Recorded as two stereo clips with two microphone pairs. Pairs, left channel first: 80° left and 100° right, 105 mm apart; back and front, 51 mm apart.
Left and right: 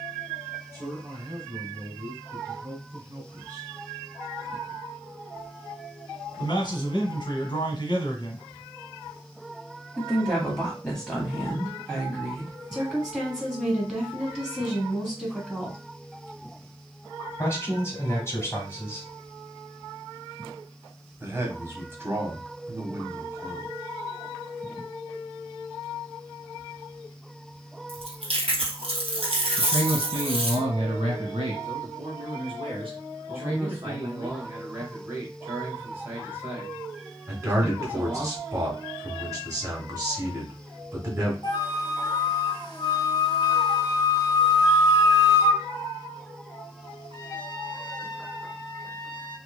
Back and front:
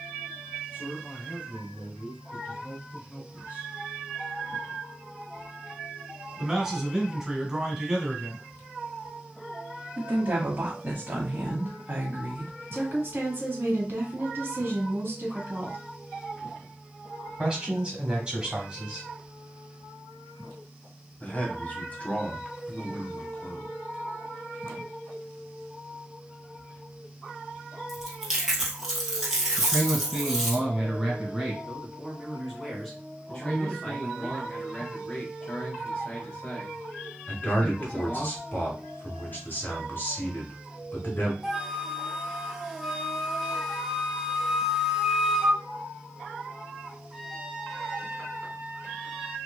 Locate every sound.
0.7 s a man speaking: 140° right, 2 m
6.4 s a man speaking: 75° left, 1.5 m
10.0 s a woman speaking: 5° right, 1.2 m
12.7 s a woman speaking: 20° right, 2.5 m
17.4 s a man speaking: 45° left, 1.8 m
21.2 s a man speaking: 145° right, 1.2 m
27.9 s chewing: 80° right, 1.7 m
29.6 s a man speaking: 85° right, 2.5 m
31.7 s a man speaking: 95° right, 2 m
33.3 s a man speaking: 125° right, 1.4 m
37.3 s a man speaking: 145° right, 1.9 m
41.4 s a flute: 75° left, 1.2 m
47.1 s a trumpet: 80° right, 2.5 m